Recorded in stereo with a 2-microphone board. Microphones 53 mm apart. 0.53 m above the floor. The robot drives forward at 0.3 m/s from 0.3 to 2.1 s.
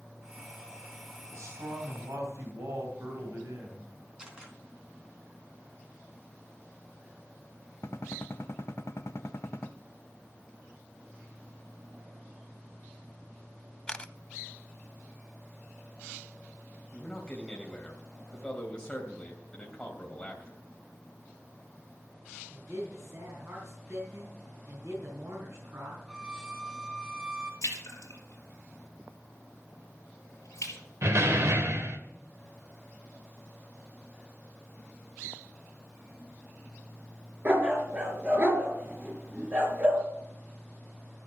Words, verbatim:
a strong and lofty wall girdle it in. We're not getting anywhere. Othello was certainly an incomparable actor. And did the sad hearts thicken, and did the mourners cry?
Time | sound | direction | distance
1.3 | a man speaking | 75° right (ahead or behind) | 3.5 m
4.2 | a camera shutter | 15° right (ahead or behind) | 4 m
7.8 | a gunshot | 65° left (ahead or behind) | 0.6 m
13.9 | a camera shutter | 20° left (ahead or behind) | 0.5 m
16.9 | a man speaking | 10° left (ahead or behind) | 3 m
22.5 | a man speaking | 60° right (ahead or behind) | 5 m
26.1 | a violin | 10° right (ahead or behind) | 2 m
27.6 | a splash | 80° left | 3 m
31.0 | a door slam | 60° right (ahead or behind) | 1.6 m
37.5 | a dog barking | 40° right (ahead or behind) | 2.5 m